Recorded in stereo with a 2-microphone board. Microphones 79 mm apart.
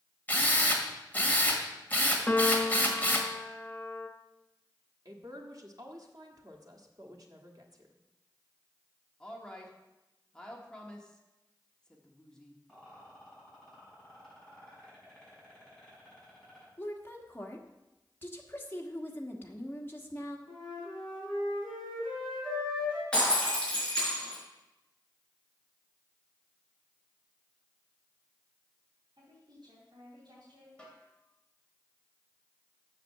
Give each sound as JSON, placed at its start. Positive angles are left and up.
{"t": 0.3, "sound": "a drill", "side_deg": 20, "distance_m": 1.7}
{"t": 2.3, "sound": "a piano", "side_deg": 20, "distance_m": 1.0}
{"t": 5.0, "sound": "a woman speaking", "side_deg": -50, "distance_m": 1.4}
{"t": 9.2, "sound": "a woman speaking", "side_deg": 10, "distance_m": 1.5}
{"t": 12.7, "sound": "a rattle", "side_deg": 5, "distance_m": 6.0}
{"t": 16.8, "sound": "a woman speaking", "side_deg": 25, "distance_m": 1.3}
{"t": 20.5, "sound": "a flute", "side_deg": 5, "distance_m": 5.5}
{"t": 23.1, "sound": "breaking glass", "side_deg": 10, "distance_m": 5.0}
{"t": 29.2, "sound": "a woman speaking", "side_deg": -60, "distance_m": 4.5}
{"t": 30.8, "sound": "a snare drum", "side_deg": 15, "distance_m": 2.5}